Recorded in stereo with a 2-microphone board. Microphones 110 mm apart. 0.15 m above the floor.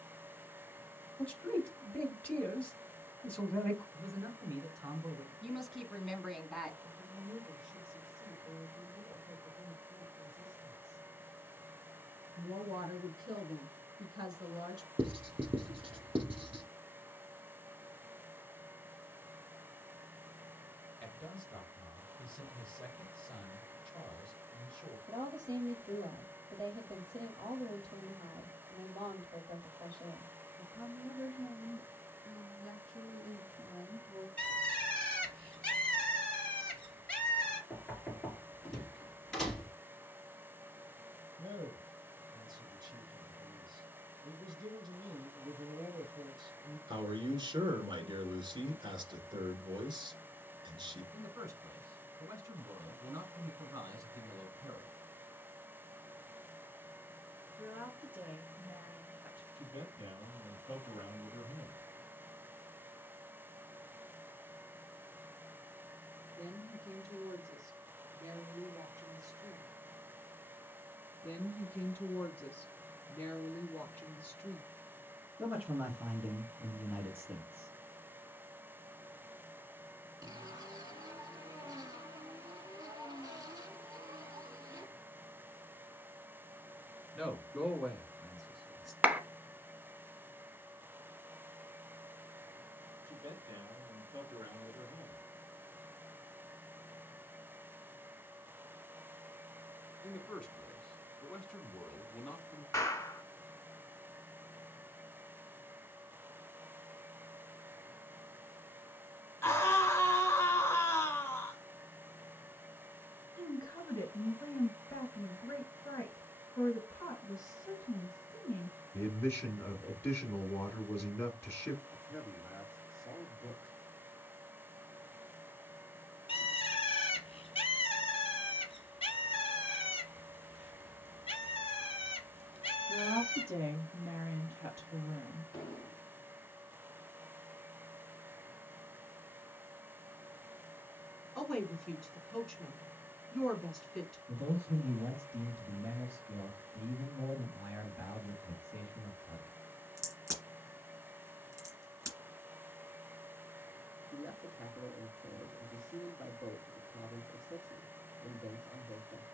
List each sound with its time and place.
1.2 s a man speaking: 15° left (ahead or behind), 1.0 m
3.9 s a man speaking: 35° right (ahead or behind), 1.5 m
5.4 s a woman speaking: centre (ahead or behind), 1.0 m
6.8 s a woman speaking: 5° right (ahead or behind), 2.5 m
12.4 s a woman speaking: 45° right (ahead or behind), 1.6 m
15.0 s writing: 60° right (ahead or behind), 0.7 m
21.0 s a man speaking: 15° left (ahead or behind), 2.5 m
25.1 s a woman speaking: 35° right (ahead or behind), 2.5 m
30.6 s a woman speaking: centre (ahead or behind), 2 m
34.4 s a bird: 10° left (ahead or behind), 2.5 m
37.7 s knocking: 5° left (ahead or behind), 2 m
41.4 s a man speaking: 40° right (ahead or behind), 2.5 m
46.9 s a man speaking: 50° right (ahead or behind), 1.7 m
51.1 s a man speaking: 30° right (ahead or behind), 1.4 m
57.6 s a woman speaking: 15° right (ahead or behind), 1.5 m
59.5 s a man speaking: 35° right (ahead or behind), 2.5 m
66.4 s a woman speaking: 35° right (ahead or behind), 2.5 m
71.2 s a woman speaking: 20° left (ahead or behind), 1.1 m
75.4 s a man speaking: 20° right (ahead or behind), 1.8 m
80.2 s a zipper: 35° right (ahead or behind), 3 m
87.2 s a man speaking: centre (ahead or behind), 1.8 m
89.0 s a clap: 15° right (ahead or behind), 0.8 m
93.1 s a man speaking: 40° right (ahead or behind), 2 m
100.0 s a man speaking: 10° left (ahead or behind), 1.3 m
102.7 s a clap: 30° left (ahead or behind), 1.0 m
109.4 s a scream: 25° left (ahead or behind), 1.3 m
113.4 s a woman speaking: 30° left (ahead or behind), 1.9 m
118.9 s a man speaking: 20° left (ahead or behind), 1.1 m
121.9 s a man speaking: centre (ahead or behind), 2 m
126.3 s a bird: 65° left (ahead or behind), 0.7 m
132.9 s a woman speaking: 25° right (ahead or behind), 2 m
135.5 s an explosion: 40° left (ahead or behind), 0.8 m
141.3 s a woman speaking: 5° left (ahead or behind), 1.9 m
144.3 s a man speaking: 20° right (ahead or behind), 3 m
150.0 s a crack: 30° right (ahead or behind), 1.8 m
154.1 s a man speaking: 5° left (ahead or behind), 2.0 m